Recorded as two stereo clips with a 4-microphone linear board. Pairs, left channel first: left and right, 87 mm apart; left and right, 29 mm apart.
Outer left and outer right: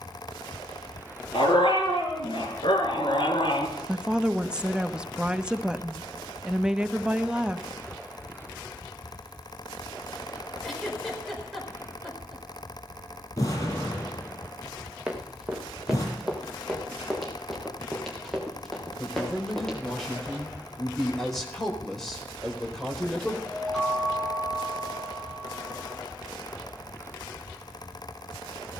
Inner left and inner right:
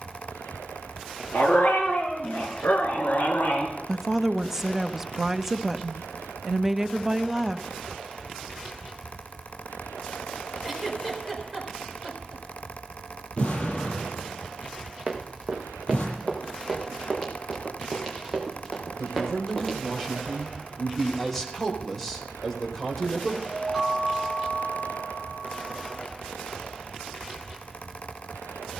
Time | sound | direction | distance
1.3 | a dog barking | 75° left (ahead or behind) | 5 m
3.9 | a woman speaking | 10° right (ahead or behind) | 1.0 m
10.6 | a giggle | centre (ahead or behind) | 4 m
13.4 | an explosion | 35° left (ahead or behind) | 9 m
15.1 | running footsteps | 10° right (ahead or behind) | 5 m
19.0 | a man speaking | 5° left (ahead or behind) | 4 m
23.5 | a chime | 5° left (ahead or behind) | 5.5 m